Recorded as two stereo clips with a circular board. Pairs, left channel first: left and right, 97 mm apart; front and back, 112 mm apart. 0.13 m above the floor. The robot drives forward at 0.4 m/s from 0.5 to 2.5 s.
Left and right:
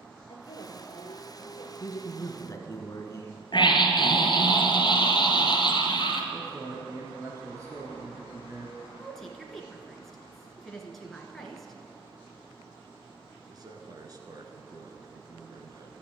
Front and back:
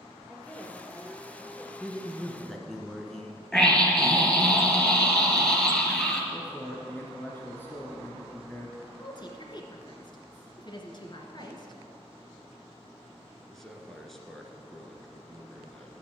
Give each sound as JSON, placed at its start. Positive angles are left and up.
{"t": 0.3, "sound": "a woman speaking", "azimuth_deg": 95, "distance_m": 2.5}
{"t": 1.8, "sound": "a man speaking", "azimuth_deg": 70, "distance_m": 1.8}
{"t": 3.5, "sound": "a scream", "azimuth_deg": 85, "distance_m": 2.5}
{"t": 6.3, "sound": "a man speaking", "azimuth_deg": -60, "distance_m": 1.7}
{"t": 9.0, "sound": "a woman speaking", "azimuth_deg": 5, "distance_m": 1.9}
{"t": 13.5, "sound": "a man speaking", "azimuth_deg": -85, "distance_m": 1.6}